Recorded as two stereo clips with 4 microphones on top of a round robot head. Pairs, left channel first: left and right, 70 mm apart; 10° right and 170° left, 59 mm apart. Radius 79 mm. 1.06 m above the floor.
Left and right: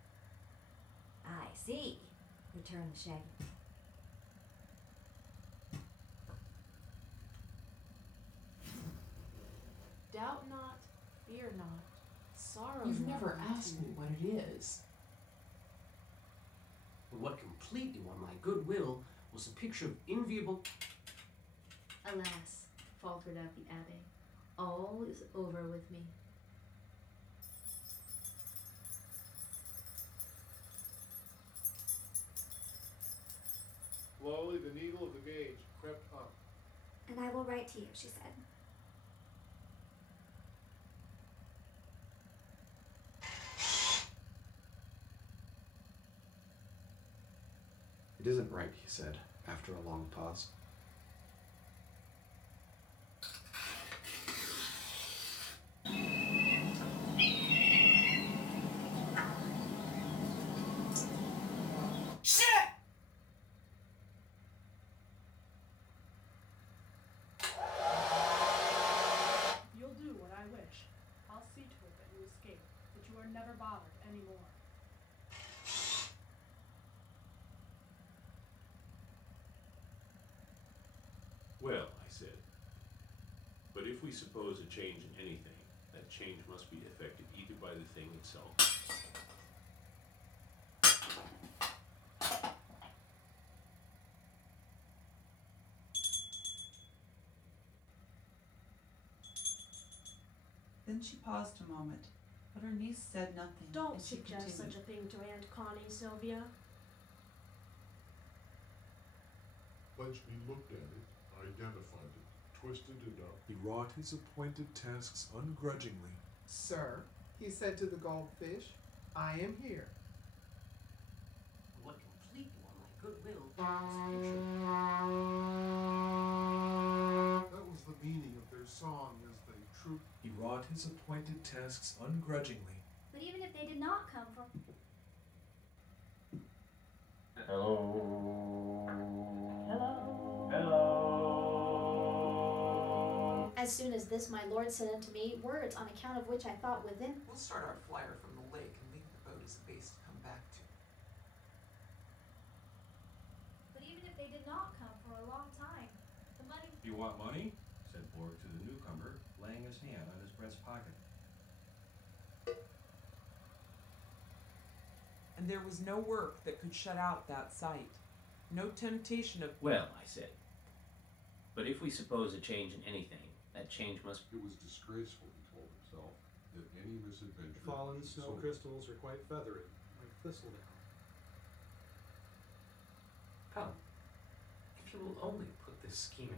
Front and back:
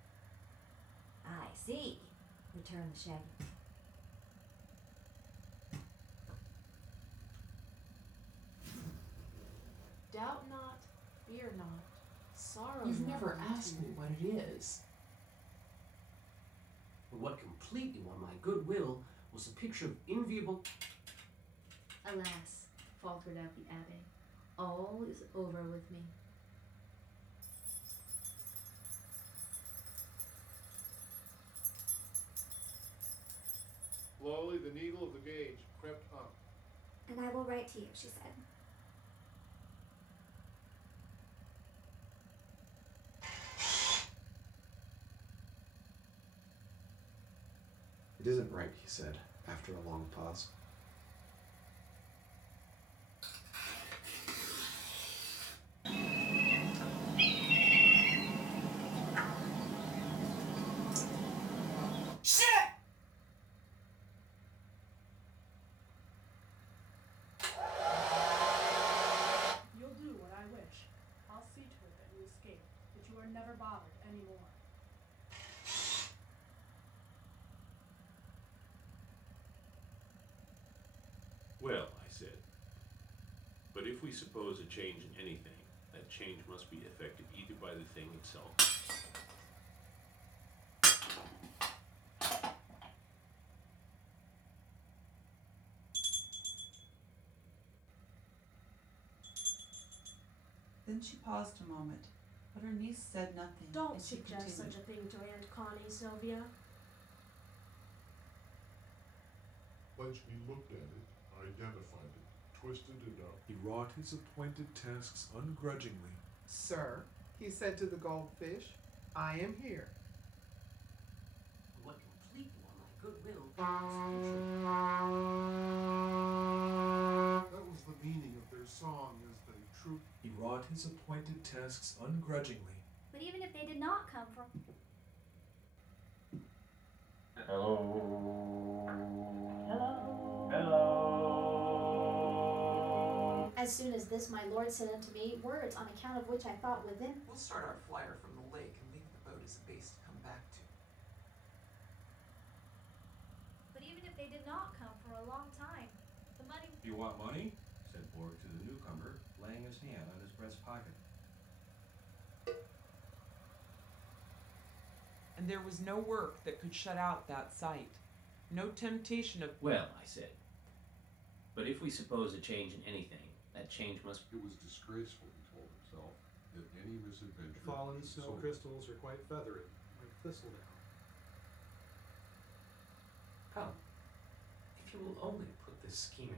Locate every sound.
1.2 s a woman speaking: 150° right, 1.3 m
3.4 s knocking: 90° left, 0.9 m
6.2 s a zipper: 160° left, 1.2 m
10.1 s a woman speaking: 35° right, 0.7 m
12.8 s a woman speaking: 145° left, 1.3 m
17.1 s a man speaking: 170° left, 1.1 m
20.6 s typing on a keyboard: 175° left, 1.8 m
22.0 s a woman speaking: 165° left, 1.3 m
27.4 s keys jangling: 110° left, 0.8 m
34.2 s a man speaking: 55° left, 1.0 m
37.1 s a woman speaking: 170° left, 1.5 m
43.2 s a camera shutter: 175° right, 1.4 m
48.2 s a man speaking: 160° right, 0.8 m
53.2 s tearing paper: 165° left, 1.2 m
55.9 s a bird: 90° left, 0.9 m
62.2 s a shout: 155° left, 1.5 m
67.4 s a hair dryer: 175° right, 1.1 m
69.6 s a woman speaking: 155° left, 1.1 m
75.3 s a camera shutter: 145° left, 2.0 m
81.6 s a man speaking: 55° left, 0.8 m
88.6 s breaking glass: 80° left, 0.6 m
91.0 s crushing: 50° left, 0.7 m
95.9 s a bell: 165° right, 1.4 m
100.9 s a woman speaking: 160° left, 1.8 m
103.7 s a woman speaking: 15° left, 1.0 m
110.0 s a man speaking: 155° left, 1.7 m
113.5 s a man speaking: 130° right, 0.6 m
116.5 s a woman speaking: 100° left, 0.8 m
121.7 s a man speaking: 175° right, 1.9 m
123.6 s a trumpet: 100° left, 0.8 m
127.5 s a man speaking: 135° left, 1.1 m
130.2 s a man speaking: 145° left, 1.3 m
133.1 s a woman speaking: 45° left, 0.8 m
134.5 s footsteps: 140° left, 1.2 m; by 136.5 s 20° right, 1.1 m
137.4 s singing: 120° left, 1.3 m
143.6 s a woman speaking: straight behind, 1.3 m
147.3 s a woman speaking: 145° left, 1.9 m
153.7 s a woman speaking: 90° left, 0.9 m
156.8 s a man speaking: 135° left, 1.4 m
162.5 s a cowbell: 145° left, 0.6 m
165.4 s a woman speaking: 100° left, 0.6 m
169.6 s a man speaking: 160° left, 1.0 m
174.3 s a man speaking: 55° right, 1.1 m
177.6 s a man speaking: 45° right, 0.7 m
183.5 s a man speaking: 155° left, 1.6 m